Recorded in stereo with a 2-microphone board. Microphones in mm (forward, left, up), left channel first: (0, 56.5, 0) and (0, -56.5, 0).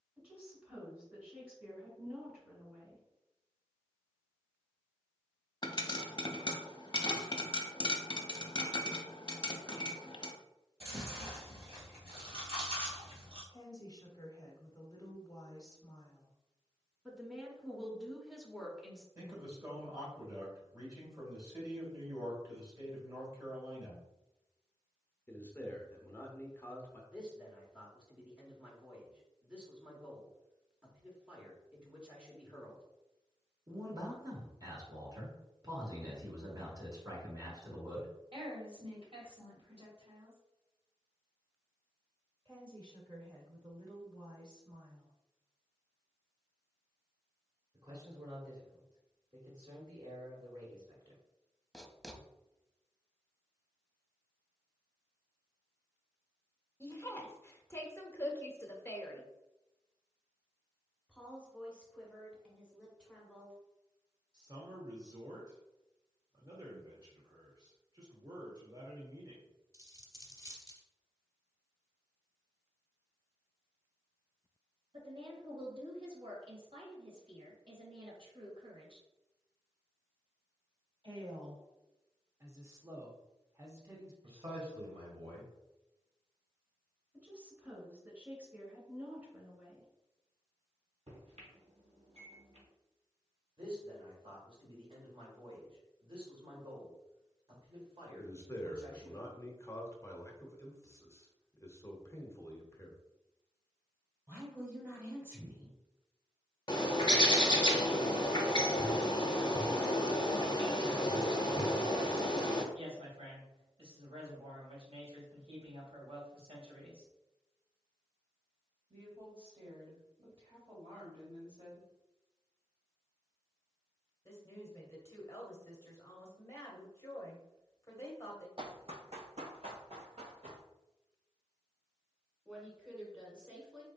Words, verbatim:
Just suppose that Shakespeare had not run away. Pansy shook her head with a little wise smile. But the man who will do his work in... Think of the stone aqueduct reaching from the city of New York to the state of North Carolina. It is there that monotony caused my... This, then, I thought, was to be the end of my voyage. This was my goal. A pit of fire into which I should be hurled. What about them? Asked Walter, pausing as he was about to strike a match to the wood. Arrows make excellent projectiles. Pansy shook her head with a little wise smile. The questions were not difficult. They concerned the error of the rabies vector. Yes! Take some cookies to the fairy. Paul's voice quivered and his lip trembled. Summer resort? Another invention of hers. Just words without any meaning. But the man who will do his work in spite of his fear is a man of true courage. Ale, as is slow, hesitating. Precisely, my boy. But just suppose that Shakespeare had not run away. This, then, I thought, was to be the end of my voyage. This was my goal. A pit of fire. It is there. The monotony caused by lack of emphasis is so painfully apparent. Why will you not answer me? Yes, my friend. This is a reservoir in which nature has been heaping up her wealth for centuries. Leopold stared, looked half alarmed, and then said, This news made the two eldest sisters almost mad with joy, for they thought that what he could have done safely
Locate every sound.
0.2 s a woman speaking: 20° right (ahead or behind), 2 m
5.6 s a pop: 45° left (ahead or behind), 0.5 m
10.8 s chewing: 60° right (ahead or behind), 2 m
13.5 s a woman speaking: 35° left (ahead or behind), 0.9 m
17.1 s a woman speaking: 5° right (ahead or behind), 1.1 m
19.1 s a man speaking: 30° right (ahead or behind), 1.9 m
25.3 s a man speaking: 20° left (ahead or behind), 0.8 m
27.1 s a man speaking: 10° right (ahead or behind), 1.2 m
33.7 s a man speaking: 35° right (ahead or behind), 1.3 m
38.3 s a woman speaking: 60° right (ahead or behind), 1.7 m
42.5 s a woman speaking: 45° right (ahead or behind), 1.6 m
47.7 s a man speaking: 40° right (ahead or behind), 1.3 m
51.7 s writing: centre (ahead or behind), 0.6 m
56.8 s a woman speaking: 25° left (ahead or behind), 0.8 m
61.1 s a woman speaking: 5° right (ahead or behind), 1.4 m
64.3 s a man speaking: 35° right (ahead or behind), 0.9 m
69.7 s a dropped coin: 30° left (ahead or behind), 1.0 m
74.9 s a woman speaking: 55° right (ahead or behind), 1.6 m
81.0 s a woman speaking: 40° right (ahead or behind), 1.5 m
82.4 s a man speaking: 25° right (ahead or behind), 0.8 m
84.2 s a man speaking: 55° right (ahead or behind), 1.7 m
87.1 s a woman speaking: 15° right (ahead or behind), 1.9 m
91.1 s a microwave: 75° right (ahead or behind), 1.9 m
93.6 s a man speaking: 50° right (ahead or behind), 1.7 m
98.2 s a man speaking: 25° left (ahead or behind), 0.8 m
104.3 s a woman speaking: 20° right (ahead or behind), 1.7 m
106.7 s a bird: 40° left (ahead or behind), 0.6 m
112.7 s a man speaking: 65° right (ahead or behind), 1.9 m
118.9 s a woman speaking: 55° right (ahead or behind), 1.9 m
124.2 s a woman speaking: 25° left (ahead or behind), 1.3 m
128.6 s running footsteps: 50° right (ahead or behind), 0.7 m; by 130.6 s 75° right (ahead or behind), 2.5 m
132.4 s a woman speaking: 5° right (ahead or behind), 1.6 m